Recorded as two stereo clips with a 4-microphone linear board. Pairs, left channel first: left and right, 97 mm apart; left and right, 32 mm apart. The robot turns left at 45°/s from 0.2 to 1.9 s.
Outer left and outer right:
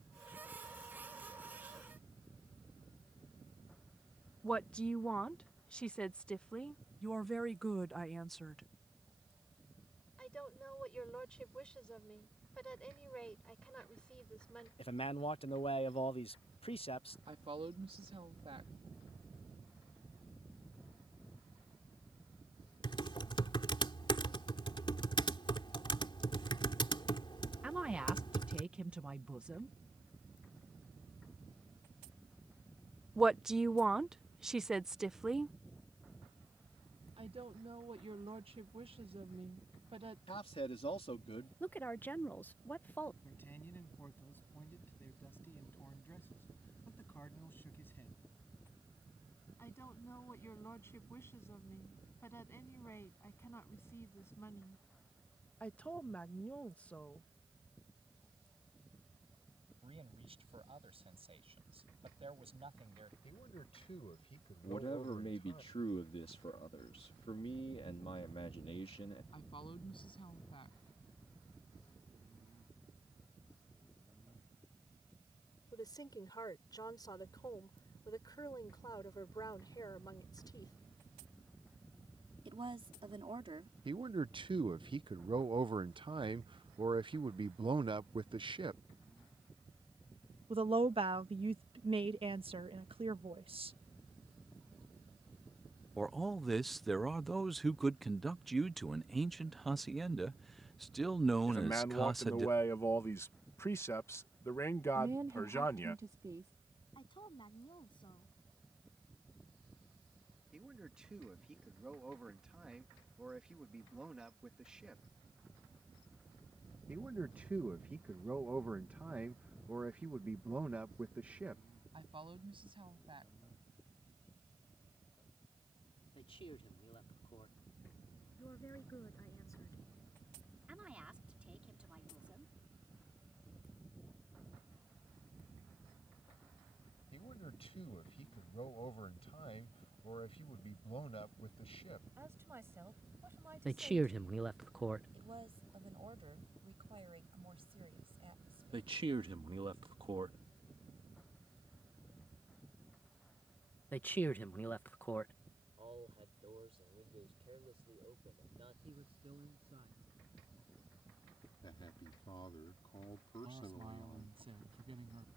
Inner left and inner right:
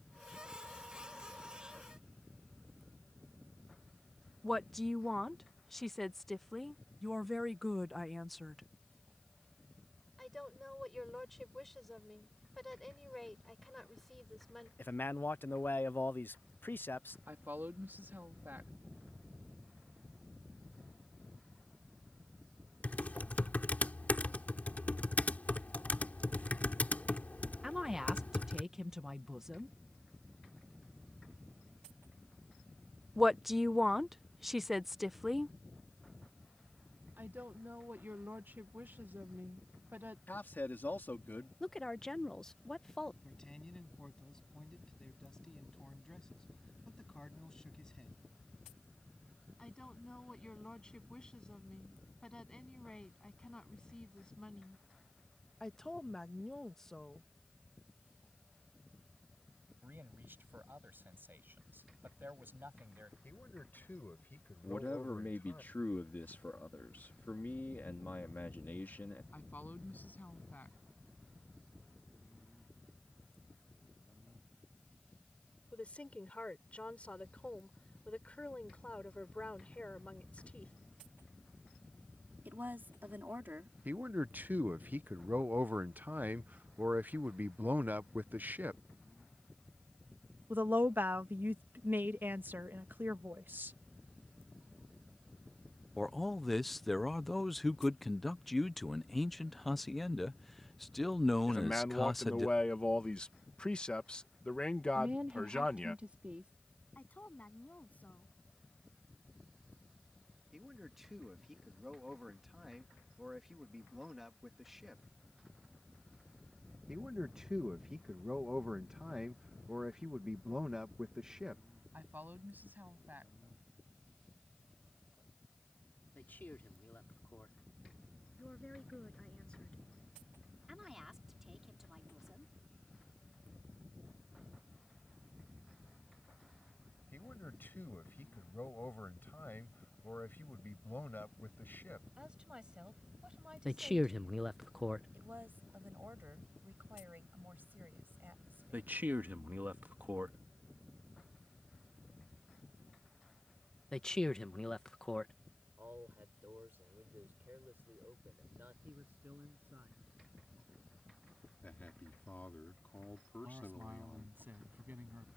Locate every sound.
4.4 s a woman speaking: 10° left (ahead or behind)
7.0 s a woman speaking: 5° left (ahead or behind)
10.2 s a woman speaking: 10° left (ahead or behind)
14.8 s a man speaking: 85° left
17.3 s a woman speaking: 80° right
22.8 s typing on a keyboard: 55° left (ahead or behind)
27.6 s a woman speaking: 10° right (ahead or behind)
33.2 s a woman speaking: 5° right (ahead or behind)
37.2 s a woman speaking: 80° right
40.3 s a man speaking: 85° left
41.6 s a woman speaking: 20° left (ahead or behind)
43.2 s a man speaking: 20° left (ahead or behind)
49.6 s a woman speaking: 25° left (ahead or behind)
55.6 s a woman speaking: 15° left (ahead or behind)
59.8 s a man speaking: 80° right
63.2 s a man speaking: 80° left
64.6 s a man speaking: 80° left
69.3 s a woman speaking: 65° left (ahead or behind)
75.7 s a woman speaking: 45° left (ahead or behind)
82.5 s a woman speaking: 70° right (ahead or behind)
83.8 s a man speaking: 60° right (ahead or behind)
90.5 s a woman speaking: 75° right (ahead or behind)
96.0 s a man speaking: centre (ahead or behind)
101.5 s a man speaking: 30° left (ahead or behind)
105.0 s a woman speaking: 40° right (ahead or behind)
107.0 s a woman speaking: 55° left (ahead or behind)
110.5 s a man speaking: 10° right (ahead or behind)
116.9 s a man speaking: 15° right (ahead or behind)
121.9 s a woman speaking: 65° right (ahead or behind)
126.2 s a man speaking: 75° left (ahead or behind)
128.4 s a woman speaking: 35° left (ahead or behind)
130.7 s a woman speaking: 15° right (ahead or behind)
137.1 s a man speaking: 85° left
142.2 s a woman speaking: 25° right (ahead or behind)
143.7 s a man speaking: 5° right (ahead or behind)
145.1 s a woman speaking: 75° right (ahead or behind)
148.7 s a man speaking: 65° right (ahead or behind)
153.9 s a man speaking: 20° left (ahead or behind)
155.8 s a man speaking: 85° right
158.8 s a man speaking: 75° right (ahead or behind)
161.6 s a man speaking: 55° left (ahead or behind)
163.4 s a man speaking: 70° right (ahead or behind)